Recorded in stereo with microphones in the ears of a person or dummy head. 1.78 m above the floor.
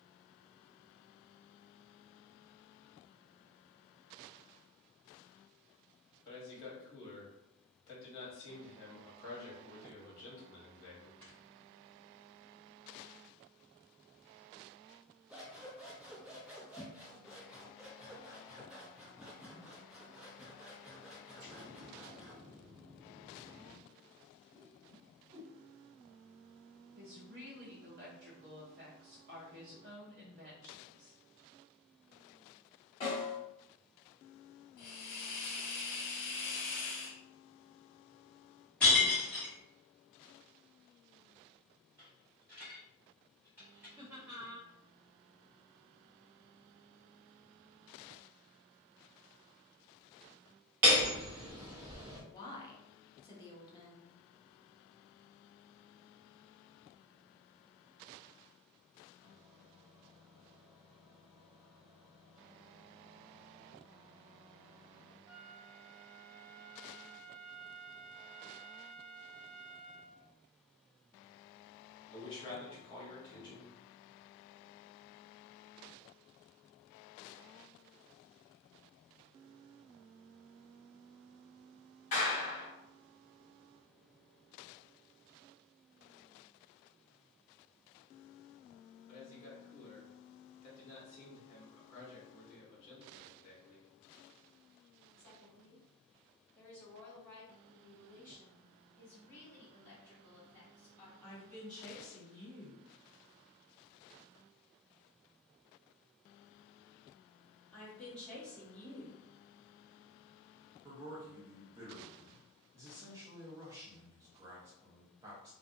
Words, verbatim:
But as he got cooler, that did not seem to him a project worthy of a gentleman exactly. His really electrical effects are his own inventions. Why? said the old man. I wish rather to call your attention but as he got cooler, that did not seem to him a project worthy of a gentleman exactly. Secondly, there is a royal right in the relation. His really electrical effects are... I've been chasing you. I've been chasing you. Gorky, the bitter, is essentially a Russian whose grasp on the facts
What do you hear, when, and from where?
6.2 s a man speaking: 20° left (ahead or behind), 1.4 m
11.2 s snoring: 10° left (ahead or behind), 1.8 m
15.3 s scissors: 10° right (ahead or behind), 0.8 m
21.4 s an explosion: 30° right (ahead or behind), 0.9 m
24.5 s a whoosh: 30° right (ahead or behind), 1.5 m
26.9 s a woman speaking: 55° right (ahead or behind), 0.9 m
33.0 s a snare drum: 30° left (ahead or behind), 1.6 m
34.8 s a hiss: 55° left (ahead or behind), 1.3 m
38.8 s breaking glass: 5° left (ahead or behind), 1.5 m
42.0 s a dropped coin: 10° right (ahead or behind), 1.1 m
44.0 s laughter: 10° right (ahead or behind), 0.6 m
50.8 s hammering: 15° right (ahead or behind), 0.6 m
52.3 s a woman speaking: 20° left (ahead or behind), 0.9 m
59.2 s a microwave: 5° right (ahead or behind), 0.8 m
65.3 s a flute: 5° right (ahead or behind), 0.7 m
72.1 s a man speaking: 20° left (ahead or behind), 0.7 m
82.1 s a clap: 40° left (ahead or behind), 1.3 m
89.1 s a man speaking: 25° left (ahead or behind), 1.1 m
95.2 s a woman speaking: 5° left (ahead or behind), 1.3 m
99.0 s a woman speaking: 15° left (ahead or behind), 1.2 m
101.2 s a woman speaking: 10° left (ahead or behind), 1.7 m
107.7 s a woman speaking: 5° left (ahead or behind), 1.2 m
110.8 s a man speaking: 25° right (ahead or behind), 0.7 m